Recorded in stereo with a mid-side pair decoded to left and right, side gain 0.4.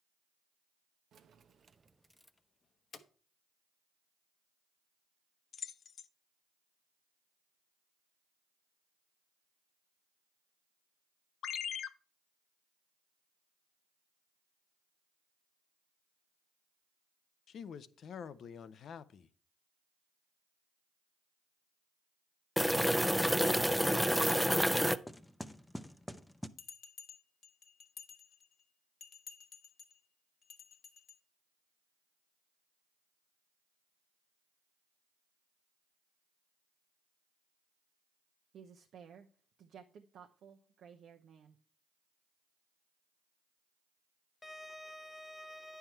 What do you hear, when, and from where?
1.1 s keys jangling: 70° right, 1.0 m; by 3.1 s 60° left, 1.0 m
5.5 s keys jangling: 60° left, 0.6 m
11.4 s a ringtone: 70° left, 0.6 m
17.5 s a man speaking: 65° left, 0.6 m
22.6 s boiling: 5° left, 0.6 m
25.1 s knocking: 10° left, 0.6 m
26.6 s a bell: 55° left, 0.9 m
38.5 s a woman speaking: 65° right, 0.8 m
44.4 s a violin: 25° left, 1.2 m